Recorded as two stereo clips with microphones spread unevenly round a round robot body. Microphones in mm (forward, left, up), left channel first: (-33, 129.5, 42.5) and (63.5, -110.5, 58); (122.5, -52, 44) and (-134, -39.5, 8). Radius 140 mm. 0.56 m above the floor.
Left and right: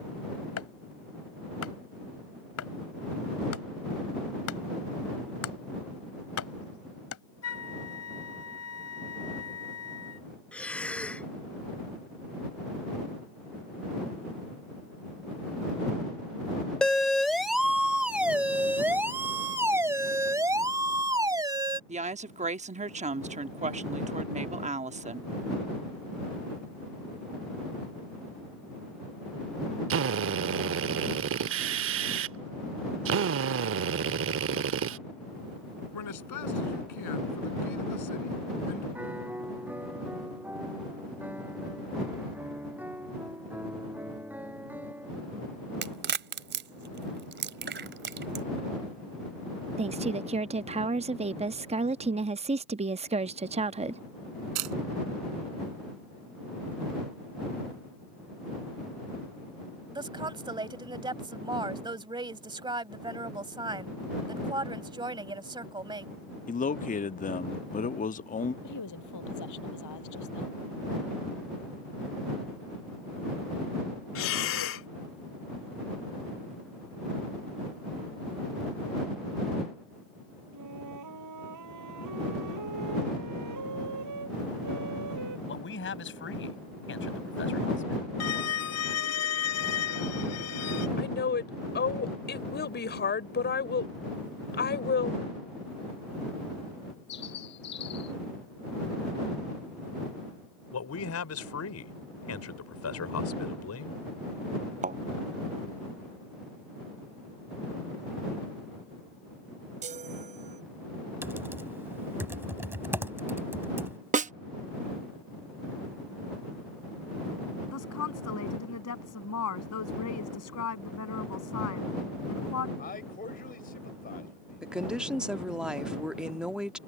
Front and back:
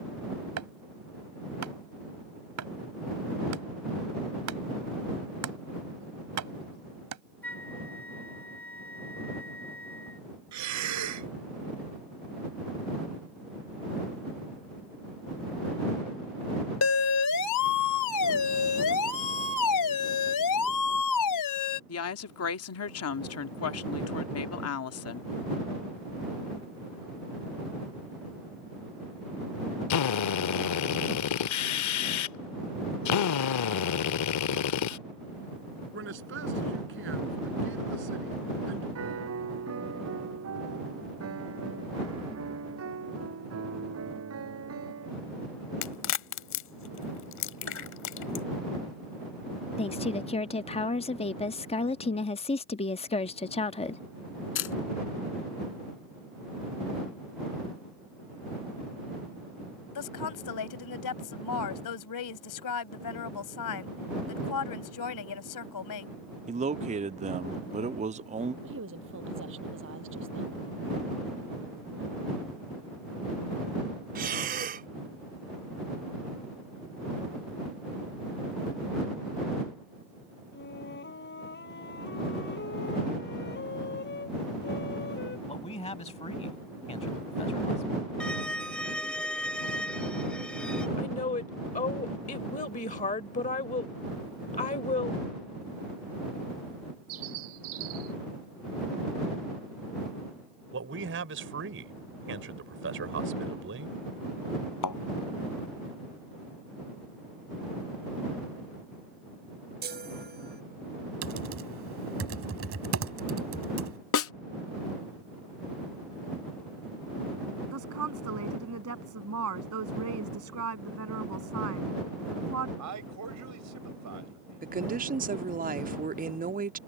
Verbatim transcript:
The eyes of Grace and her chums turned questioningly toward Mabel Allison. Run as fast as you can for the gate of the city. Thanks to the curative powers of Avis, Scarlatina has ceased to be a scourge to childhood. Thus constellated in the depths of Mars, those rays describe the venerable sign, with quadrants joining in a circle make. He located them, but it was only... He was in full possession of his eyes just then. Is free. Answer the professor. I know it. Oh, it will be hard, but I will. I will. What we have is free, answered the professor hospitably. Constellated in the depths of Mars, those rays describe the venerable sign. The quad- I cordially sympathize. The conditions of her life were in no way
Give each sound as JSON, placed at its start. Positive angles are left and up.
{"t": 0.6, "sound": "chopping", "azimuth_deg": 150}
{"t": 7.4, "sound": "a flute", "azimuth_deg": 80}
{"t": 10.5, "sound": "breathing", "azimuth_deg": -160}
{"t": 16.8, "sound": "a siren", "azimuth_deg": 25}
{"t": 21.9, "sound": "a woman speaking", "azimuth_deg": -10}
{"t": 29.9, "sound": "a drill", "azimuth_deg": -25}
{"t": 35.9, "sound": "a man speaking", "azimuth_deg": 130}
{"t": 39.0, "sound": "a piano", "azimuth_deg": -150}
{"t": 45.8, "sound": "a crack", "azimuth_deg": -20}
{"t": 49.8, "sound": "a woman speaking", "azimuth_deg": -50}
{"t": 54.5, "sound": "a camera shutter", "azimuth_deg": -40}
{"t": 60.0, "sound": "a woman speaking", "azimuth_deg": 5}
{"t": 66.5, "sound": "a man speaking", "azimuth_deg": 145}
{"t": 68.6, "sound": "a woman speaking", "azimuth_deg": 130}
{"t": 74.2, "sound": "breathing", "azimuth_deg": 130}
{"t": 80.5, "sound": "a flute", "azimuth_deg": -50}
{"t": 85.5, "sound": "a man speaking", "azimuth_deg": 70}
{"t": 88.2, "sound": "a violin", "azimuth_deg": 85}
{"t": 91.0, "sound": "a woman speaking", "azimuth_deg": 65}
{"t": 97.1, "sound": "a bird", "azimuth_deg": 165}
{"t": 100.7, "sound": "a man speaking", "azimuth_deg": 135}
{"t": 104.8, "sound": "a thud", "azimuth_deg": -5}
{"t": 109.8, "sound": "a chime", "azimuth_deg": -130}
{"t": 111.2, "sound": "typing on a keyboard", "azimuth_deg": -150}
{"t": 114.1, "sound": "a snare drum", "azimuth_deg": -15}
{"t": 117.7, "sound": "a woman speaking", "azimuth_deg": 140}
{"t": 122.8, "sound": "a man speaking", "azimuth_deg": 170}
{"t": 124.6, "sound": "a woman speaking", "azimuth_deg": -155}